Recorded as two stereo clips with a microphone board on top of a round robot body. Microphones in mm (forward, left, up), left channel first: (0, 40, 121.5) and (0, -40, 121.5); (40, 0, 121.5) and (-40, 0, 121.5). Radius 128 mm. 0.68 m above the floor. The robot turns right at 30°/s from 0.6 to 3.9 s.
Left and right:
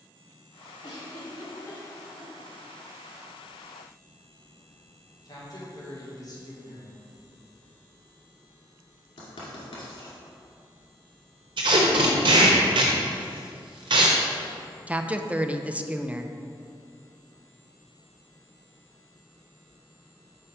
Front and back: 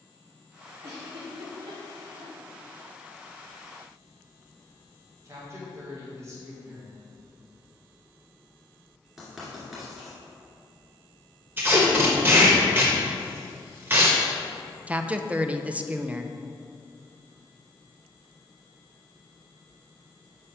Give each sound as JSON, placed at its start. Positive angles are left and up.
{"t": 0.8, "sound": "a giggle", "azimuth_deg": 120, "distance_m": 1.5}
{"t": 5.2, "sound": "a woman speaking", "azimuth_deg": 125, "distance_m": 2.5}
{"t": 9.2, "sound": "writing", "azimuth_deg": 95, "distance_m": 2.0}
{"t": 11.6, "sound": "tape being pulled", "azimuth_deg": -115, "distance_m": 0.6}
{"t": 14.9, "sound": "a woman speaking", "azimuth_deg": -135, "distance_m": 0.6}